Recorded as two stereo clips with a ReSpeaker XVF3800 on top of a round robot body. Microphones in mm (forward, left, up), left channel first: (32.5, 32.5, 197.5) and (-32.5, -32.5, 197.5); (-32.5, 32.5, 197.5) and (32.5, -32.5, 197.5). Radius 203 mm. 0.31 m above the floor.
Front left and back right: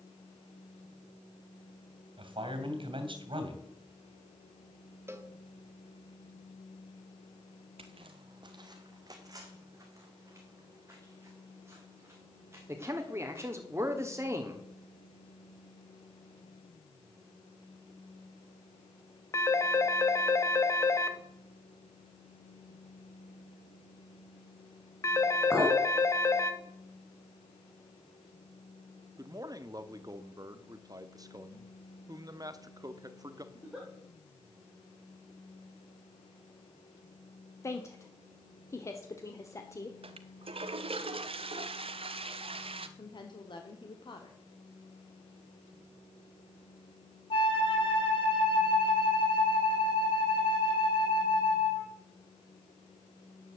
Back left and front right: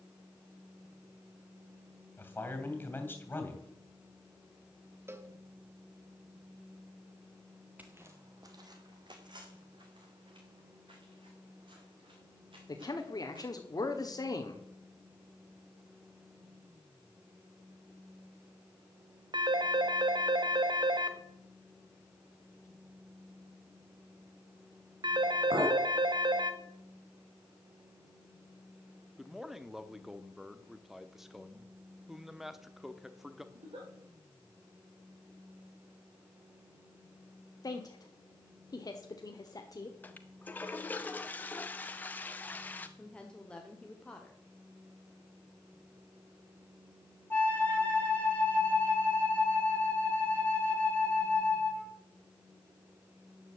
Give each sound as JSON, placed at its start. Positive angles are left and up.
{"t": 2.2, "sound": "a man speaking", "azimuth_deg": -155, "distance_m": 2.5}
{"t": 5.1, "sound": "a cowbell", "azimuth_deg": -90, "distance_m": 1.6}
{"t": 7.8, "sound": "footsteps", "azimuth_deg": -120, "distance_m": 0.8}
{"t": 12.7, "sound": "a man speaking", "azimuth_deg": 170, "distance_m": 1.6}
{"t": 19.3, "sound": "a phone ringing", "azimuth_deg": -15, "distance_m": 1.5}
{"t": 25.5, "sound": "a clink", "azimuth_deg": -45, "distance_m": 4.5}
{"t": 29.2, "sound": "a man speaking", "azimuth_deg": -130, "distance_m": 1.2}
{"t": 33.5, "sound": "a giggle", "azimuth_deg": -50, "distance_m": 5.0}
{"t": 37.6, "sound": "a woman speaking", "azimuth_deg": 95, "distance_m": 1.5}
{"t": 40.0, "sound": "a toilet flushing", "azimuth_deg": -155, "distance_m": 0.6}
{"t": 43.0, "sound": "a woman speaking", "azimuth_deg": 55, "distance_m": 1.9}
{"t": 47.3, "sound": "a flute", "azimuth_deg": 65, "distance_m": 4.5}